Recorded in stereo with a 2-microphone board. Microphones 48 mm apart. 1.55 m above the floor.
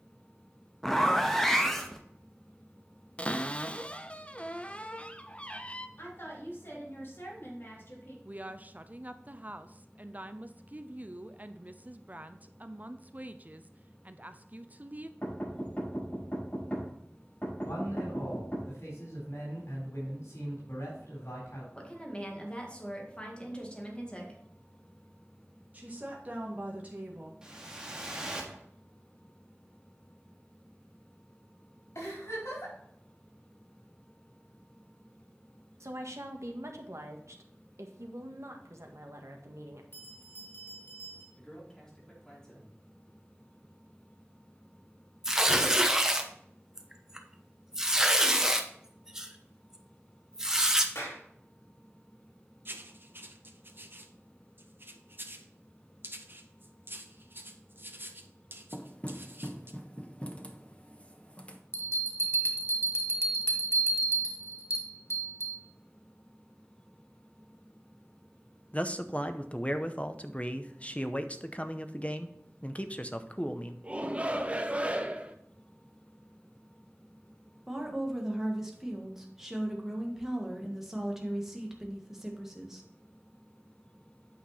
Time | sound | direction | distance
0.8 | a zipper | 10° left (ahead or behind) | 1.0 m
3.2 | a cupboard door | 25° left (ahead or behind) | 0.6 m
6.0 | a woman speaking | 50° left (ahead or behind) | 3.5 m
8.2 | a woman speaking | 35° right (ahead or behind) | 0.5 m
15.2 | knocking | 35° left (ahead or behind) | 5 m
17.6 | a man speaking | 85° left | 4 m
21.8 | a woman speaking | 20° left (ahead or behind) | 2 m
25.7 | a woman speaking | 35° right (ahead or behind) | 1.9 m
27.4 | a whoosh | 15° right (ahead or behind) | 1.7 m
31.9 | a giggle | 85° left | 4.5 m
35.8 | a woman speaking | 80° right | 1.5 m
39.9 | a bell | 55° left (ahead or behind) | 2.5 m
41.4 | a man speaking | 15° left (ahead or behind) | 3.5 m
45.2 | tearing paper | 10° right (ahead or behind) | 0.9 m
51.0 | a clap | 70° left (ahead or behind) | 2.5 m
52.6 | writing | 45° right (ahead or behind) | 0.9 m
58.7 | knocking | 30° left (ahead or behind) | 1.1 m
61.7 | a bell | 60° left (ahead or behind) | 1.4 m
68.7 | a man speaking | 30° left (ahead or behind) | 0.7 m
73.8 | a shout | 25° right (ahead or behind) | 1.1 m
77.7 | a woman speaking | 10° right (ahead or behind) | 1.8 m